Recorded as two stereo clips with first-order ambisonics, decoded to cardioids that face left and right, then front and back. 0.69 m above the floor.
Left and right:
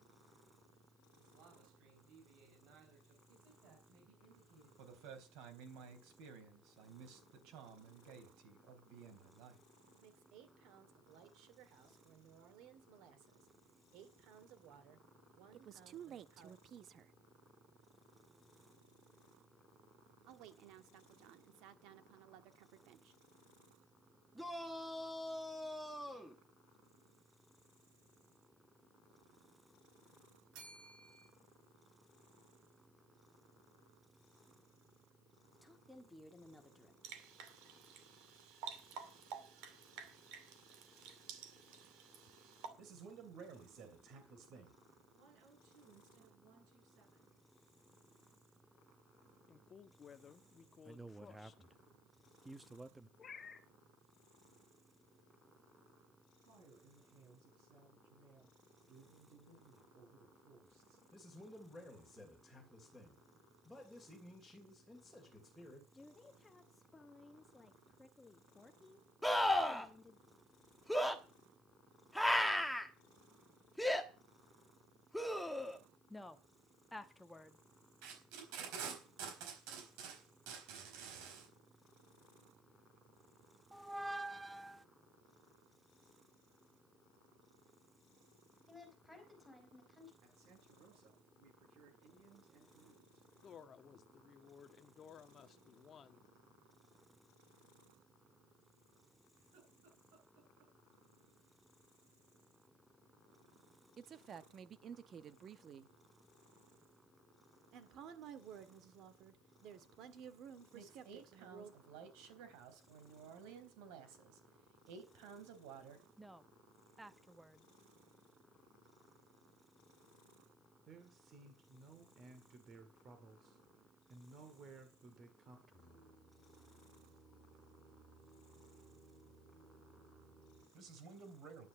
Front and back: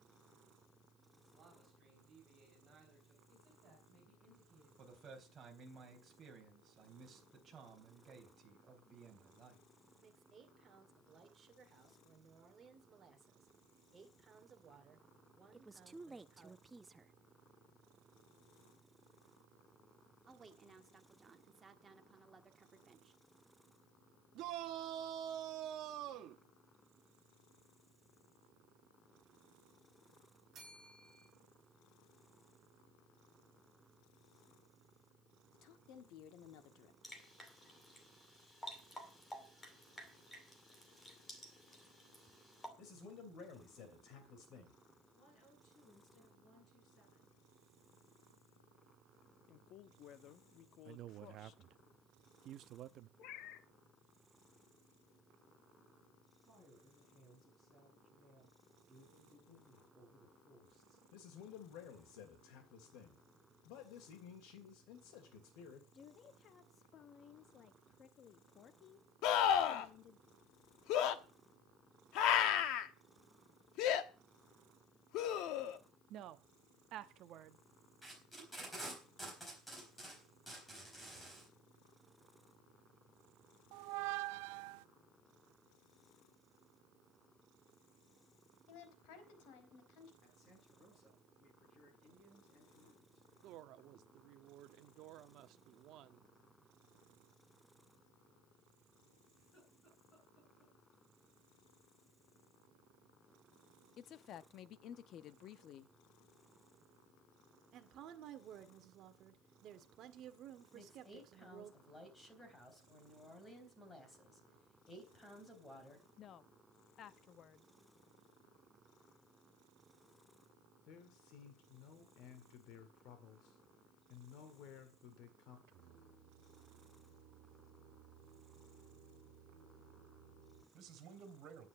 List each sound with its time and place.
1.2 s a man speaking: 120° right, 5 m
3.3 s a woman speaking: 120° right, 5.5 m
4.8 s a man speaking: 110° right, 3.5 m
10.0 s a woman speaking: 110° right, 2.5 m
15.5 s a woman speaking: 105° right, 0.5 m
20.3 s a woman speaking: 105° right, 1.5 m
24.4 s a shout: 175° right, 1.4 m
30.5 s a bell: 115° right, 6 m
35.5 s a woman speaking: straight ahead, 2 m
37.0 s dripping: 75° right, 2.5 m
42.8 s a man speaking: 45° right, 3 m
45.1 s a woman speaking: 65° right, 9 m
49.5 s a woman speaking: 30° left, 1.0 m
50.9 s a man speaking: 170° right, 0.6 m
53.2 s a cat meowing: 25° left, 1.3 m
56.5 s a woman speaking: 80° right, 8 m
61.1 s a man speaking: 5° right, 3 m
65.9 s a woman speaking: 20° left, 0.8 m
69.2 s a scream: straight ahead, 1.3 m
76.1 s a woman speaking: 175° left, 1.1 m
78.0 s tape being pulled: 85° right, 4.5 m
83.7 s a squeak: 175° right, 0.5 m
88.7 s a woman speaking: straight ahead, 4.5 m
90.2 s a man speaking: 65° right, 10 m
93.4 s a woman speaking: 150° left, 1.1 m
99.4 s laughter: 85° right, 9.5 m
104.0 s a woman speaking: 35° right, 0.7 m
107.7 s a woman speaking: 135° right, 1.7 m
110.7 s a woman speaking: 80° right, 3.5 m
116.2 s a woman speaking: 10° right, 0.6 m
120.8 s a man speaking: 35° right, 2 m
125.7 s singing: 165° right, 2 m
130.7 s a man speaking: 135° right, 3.5 m